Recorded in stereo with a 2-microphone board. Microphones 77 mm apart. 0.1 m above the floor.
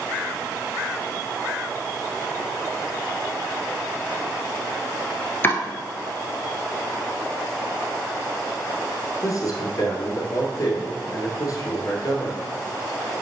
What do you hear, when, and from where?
5.4 s chopping: 30° left (ahead or behind), 0.9 m
9.2 s a man speaking: 45° left (ahead or behind), 1.7 m